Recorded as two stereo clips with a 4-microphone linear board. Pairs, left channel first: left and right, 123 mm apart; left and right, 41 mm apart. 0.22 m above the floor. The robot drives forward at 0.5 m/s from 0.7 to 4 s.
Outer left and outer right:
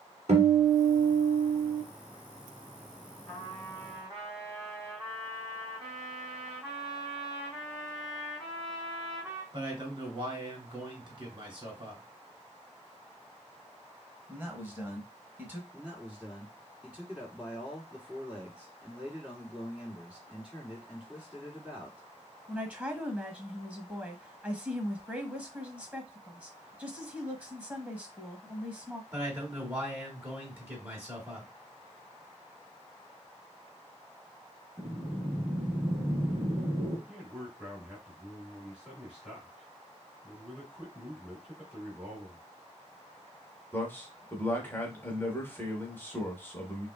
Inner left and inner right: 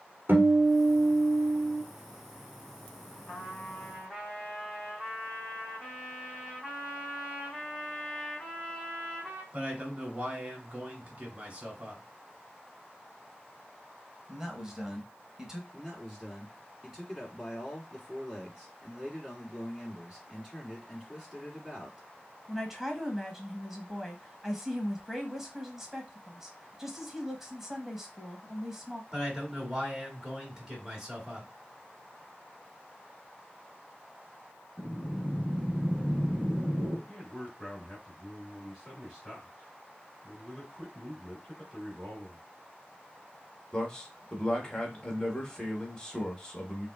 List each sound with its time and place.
0.3 s a guitar: 60° right (ahead or behind), 1.1 m; by 1.8 s 50° right (ahead or behind), 1.2 m
3.3 s a trumpet: 5° left (ahead or behind), 1.9 m; by 9.4 s centre (ahead or behind), 2 m
9.5 s a man speaking: 40° right (ahead or behind), 1.5 m
14.3 s a man speaking: 15° right (ahead or behind), 1.0 m
15.7 s a man speaking: 10° right (ahead or behind), 2 m
22.5 s a woman speaking: 10° right (ahead or behind), 0.9 m
29.1 s a man speaking: 15° right (ahead or behind), 1.6 m
34.8 s breathing: 20° right (ahead or behind), 1.3 m
37.1 s a man speaking: 10° right (ahead or behind), 1.6 m
43.7 s a man speaking: 15° left (ahead or behind), 0.9 m